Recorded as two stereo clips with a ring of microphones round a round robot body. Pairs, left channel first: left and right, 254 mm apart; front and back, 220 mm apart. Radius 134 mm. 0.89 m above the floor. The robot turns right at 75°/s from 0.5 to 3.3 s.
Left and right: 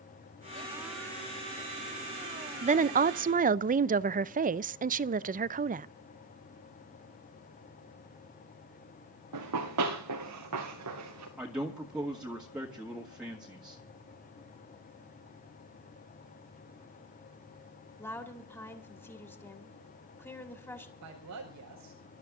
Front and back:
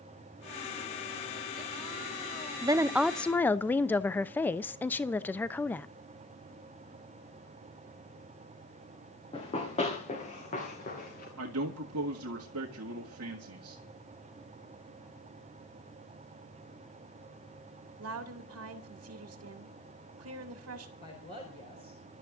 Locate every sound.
2.6 s a woman speaking: 125° right, 0.5 m; by 5.9 s 75° right, 0.5 m
9.3 s running footsteps: 70° right, 3.5 m; by 11.3 s 60° right, 4 m
11.4 s a man speaking: 175° right, 2 m
18.0 s a woman speaking: 170° left, 3 m
21.0 s a woman speaking: 70° right, 4.5 m